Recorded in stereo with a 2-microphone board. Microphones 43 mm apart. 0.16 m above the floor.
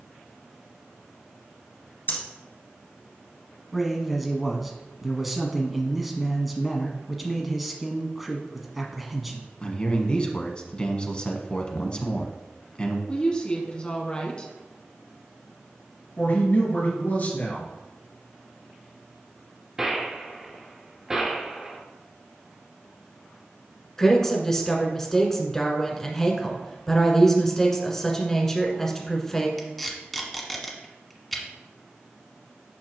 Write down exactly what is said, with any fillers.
Brave as he was, there was something in this man's manner which made his skin creep with apprehension. On hearing these words, the damsel set forth once more, and will you see if it is all right? For he knew where he was now. Critics have discovered mistakes in Darwin and Haeckel, but are these mistakes of such a nature as to prove fake?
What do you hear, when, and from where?
2.1 s breathing: 55° left (ahead or behind), 1.5 m
3.7 s a man speaking: centre (ahead or behind), 1.2 m
9.6 s a man speaking: 25° left (ahead or behind), 1.1 m
13.1 s a woman speaking: 25° left (ahead or behind), 1.4 m
16.2 s a woman speaking: 45° left (ahead or behind), 3 m
19.8 s a gunshot: 10° right (ahead or behind), 1.2 m
24.0 s a woman speaking: 10° left (ahead or behind), 1.5 m
29.6 s tape being pulled: 5° left (ahead or behind), 1.3 m